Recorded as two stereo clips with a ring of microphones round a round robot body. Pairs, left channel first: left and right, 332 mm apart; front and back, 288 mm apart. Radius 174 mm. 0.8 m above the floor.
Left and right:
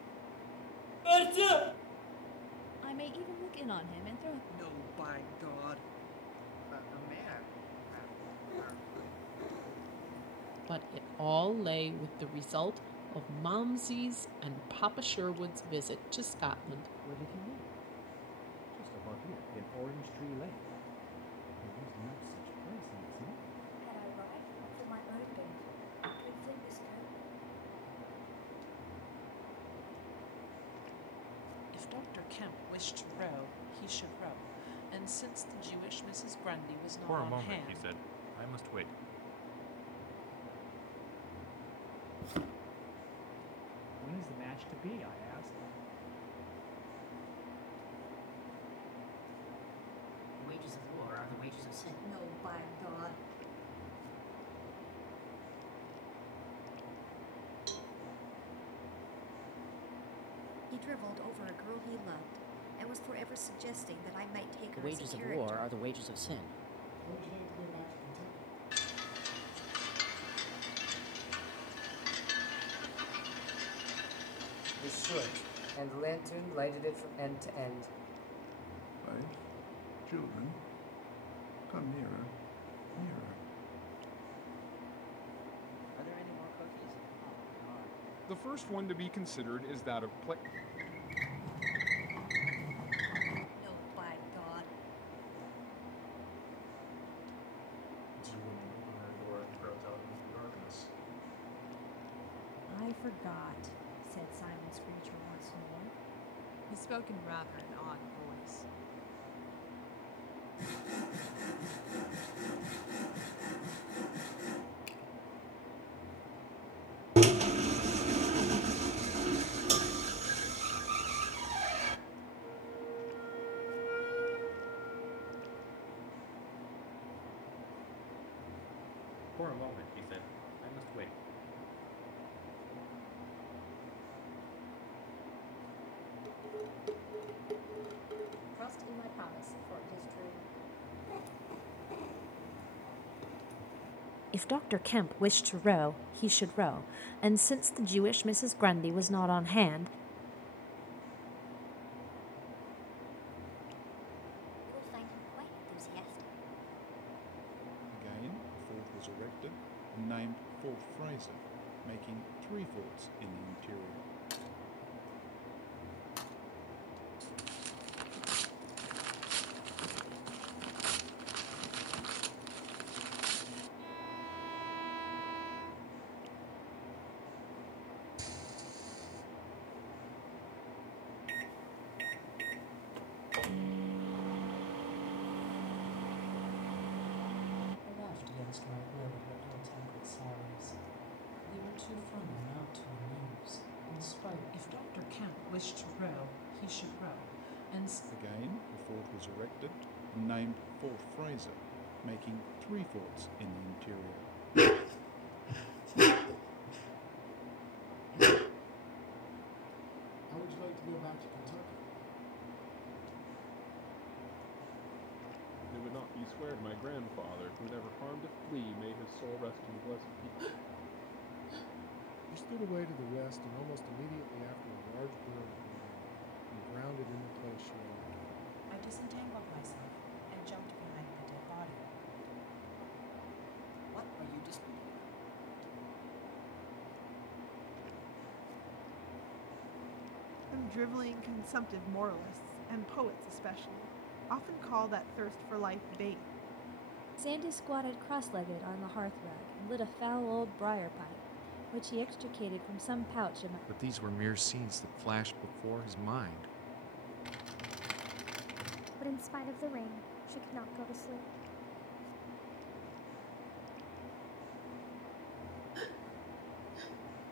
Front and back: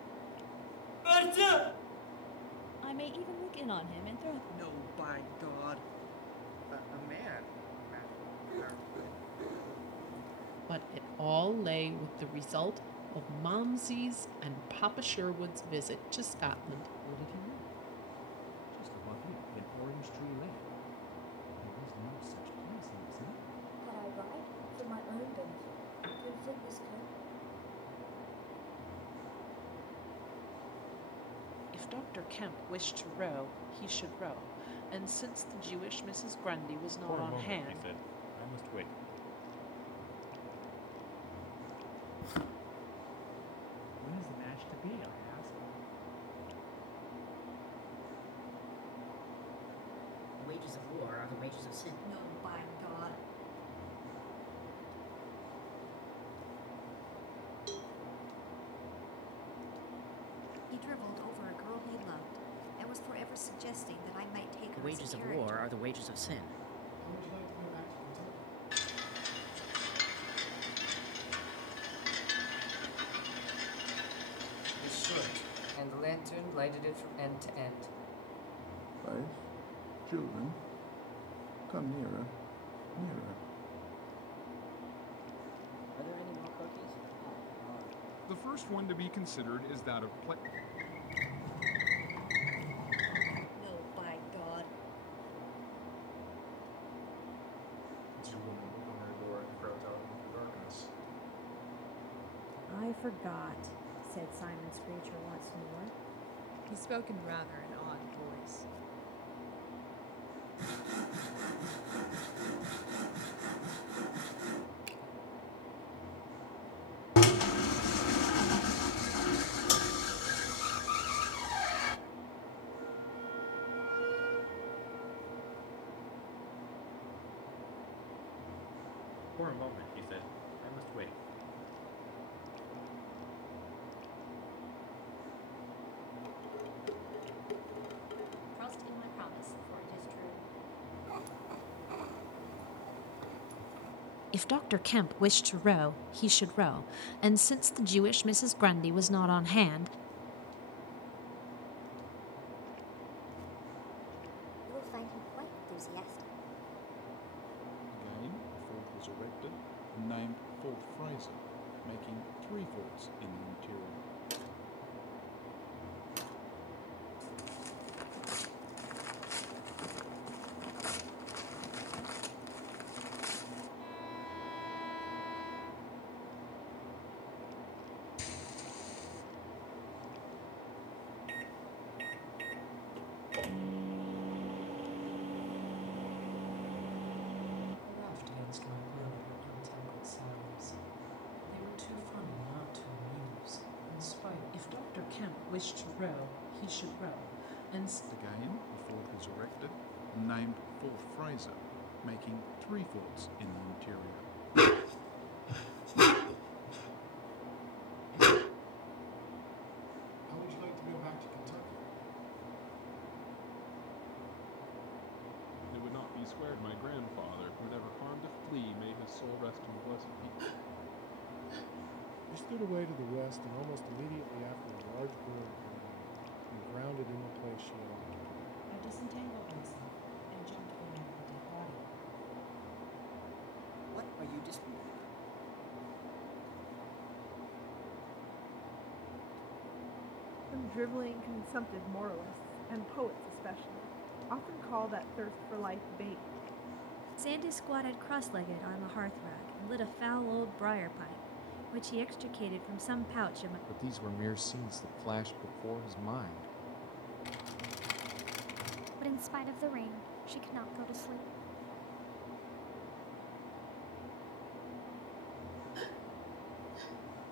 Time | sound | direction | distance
1.1 | a scream | 15° left | 3.5 m
2.8 | a woman speaking | 45° left | 0.7 m
4.5 | a woman speaking | 40° left | 1.5 m
6.7 | a man speaking | 130° left | 1.9 m
8.5 | a cat meowing | 140° left | 4.5 m
10.7 | a woman speaking | 150° right | 1.0 m
17.0 | a man speaking | 5° left | 0.9 m
23.8 | a woman speaking | 105° left | 5 m
26.0 | a piano | 65° right | 2 m
31.7 | a woman speaking | 85° left | 1.5 m
37.1 | a man speaking | 60° right | 0.7 m
42.2 | a thud | 20° right | 1.2 m
44.0 | a man speaking | straight ahead | 1.3 m
50.4 | a man speaking | 50° left | 9 m
52.0 | a woman speaking | 170° right | 7.5 m
57.7 | a cowbell | 115° right | 1.6 m
60.7 | a woman speaking | 35° right | 1.6 m
64.8 | a man speaking | 160° right | 0.5 m
67.0 | a man speaking | 160° right | 7 m
68.7 | a chime | 45° left | 1.6 m
74.8 | a man speaking | 10° left | 4 m
79.0 | a man speaking | 105° left | 1.6 m
85.9 | a man speaking | 75° left | 1.5 m
88.3 | a man speaking | straight ahead | 0.8 m
90.5 | a squeak | straight ahead | 2 m
93.5 | a woman speaking | 65° left | 2.5 m
98.2 | a man speaking | 140° left | 7.5 m
102.7 | a woman speaking | 100° left | 1.0 m
106.7 | a woman speaking | 130° left | 1.0 m
110.6 | sawing | 155° left | 6 m
114.9 | a finger snap | 130° left | 2.5 m
117.2 | a drill | 20° right | 1.1 m
122.4 | a flute | 175° left | 9.5 m
129.4 | a man speaking | 35° left | 1.8 m
136.2 | dishes clattering | 10° right | 2.5 m
138.6 | a woman speaking | 10° left | 3.5 m
141.1 | a cat meowing | 160° left | 1.5 m
144.3 | a woman speaking | 5° left | 0.6 m
154.7 | a woman speaking | 80° left | 2.5 m
157.9 | a man speaking | 45° right | 0.9 m
164.3 | a drawer | 115° left | 6 m
167.2 | tearing paper | 75° right | 0.8 m
173.8 | a violin | 90° right | 5 m
178.2 | frying | 10° right | 2.5 m
181.3 | a microwave | 110° right | 1.1 m
187.9 | a woman speaking | 165° left | 5.5 m
194.5 | a woman speaking | 50° left | 8.5 m
198.1 | a man speaking | 25° right | 0.7 m
204.6 | a dog barking | 20° left | 2.5 m
210.3 | a man speaking | 165° left | 6 m
215.7 | a man speaking | 5° left | 0.7 m
220.4 | a gasp | 165° right | 2.5 m
222.3 | a man speaking | 130° left | 0.6 m
228.7 | a woman speaking | 70° right | 4 m
233.9 | a man speaking | 125° left | 1.8 m
240.5 | a woman speaking | 100° right | 0.7 m
247.2 | a woman speaking | 160° right | 0.7 m
253.7 | a man speaking | 70° right | 0.6 m
257.2 | typing on a keyboard | 5° right | 1.4 m
259.0 | a woman speaking | 170° left | 0.6 m
265.8 | a gasp | 145° right | 3 m